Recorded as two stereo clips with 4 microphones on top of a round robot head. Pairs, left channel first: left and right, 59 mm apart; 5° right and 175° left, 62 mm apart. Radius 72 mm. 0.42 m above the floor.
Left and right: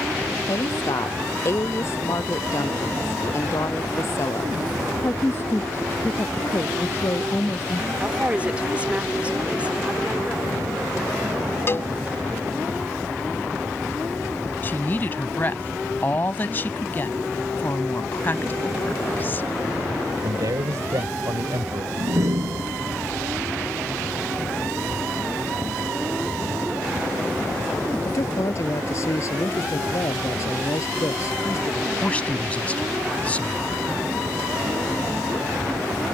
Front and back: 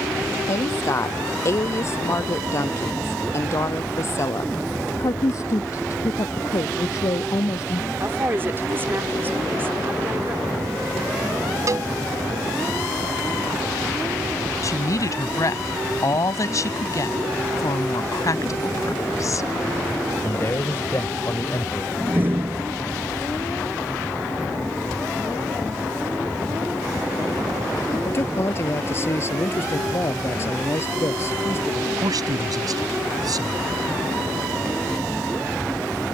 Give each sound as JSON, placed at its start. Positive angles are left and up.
{"t": 0.5, "sound": "a woman speaking", "azimuth_deg": 40}
{"t": 5.0, "sound": "a woman speaking", "azimuth_deg": 35}
{"t": 8.0, "sound": "a woman speaking", "azimuth_deg": -145}
{"t": 11.7, "sound": "a cowbell", "azimuth_deg": 140}
{"t": 14.6, "sound": "a woman speaking", "azimuth_deg": 30}
{"t": 20.2, "sound": "a man speaking", "azimuth_deg": -60}
{"t": 22.0, "sound": "a door slam", "azimuth_deg": -125}
{"t": 28.1, "sound": "a man speaking", "azimuth_deg": 45}
{"t": 32.0, "sound": "a man speaking", "azimuth_deg": 155}